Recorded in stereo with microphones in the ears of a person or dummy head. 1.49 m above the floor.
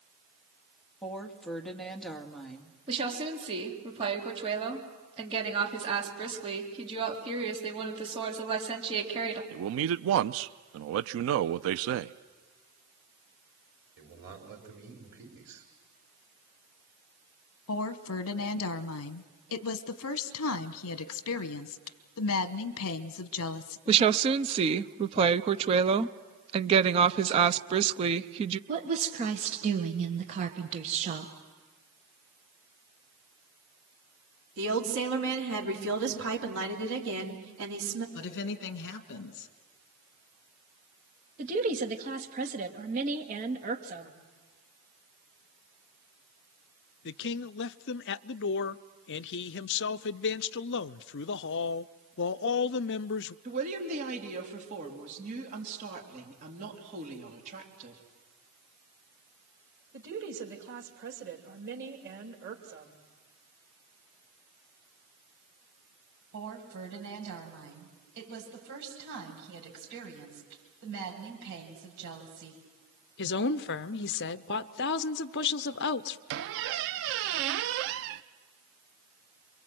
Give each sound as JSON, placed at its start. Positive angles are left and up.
{"t": 1.0, "sound": "a woman speaking", "side_deg": 5, "distance_m": 2.5}
{"t": 2.9, "sound": "a woman speaking", "side_deg": -25, "distance_m": 3.5}
{"t": 9.5, "sound": "a man speaking", "side_deg": -65, "distance_m": 0.5}
{"t": 14.0, "sound": "a man speaking", "side_deg": -60, "distance_m": 4.0}
{"t": 17.7, "sound": "a woman speaking", "side_deg": 75, "distance_m": 1.1}
{"t": 23.9, "sound": "a woman speaking", "side_deg": -25, "distance_m": 0.7}
{"t": 28.7, "sound": "a woman speaking", "side_deg": -35, "distance_m": 1.4}
{"t": 34.6, "sound": "a woman speaking", "side_deg": -85, "distance_m": 3.0}
{"t": 38.1, "sound": "a woman speaking", "side_deg": 65, "distance_m": 1.8}
{"t": 41.4, "sound": "a woman speaking", "side_deg": -40, "distance_m": 2.0}
{"t": 47.0, "sound": "a man speaking", "side_deg": 60, "distance_m": 0.5}
{"t": 53.5, "sound": "a woman speaking", "side_deg": -35, "distance_m": 3.5}
{"t": 59.9, "sound": "a woman speaking", "side_deg": -60, "distance_m": 3.0}
{"t": 66.3, "sound": "a woman speaking", "side_deg": -55, "distance_m": 7.5}
{"t": 73.2, "sound": "a woman speaking", "side_deg": 60, "distance_m": 0.7}
{"t": 76.3, "sound": "a squeak", "side_deg": -60, "distance_m": 0.7}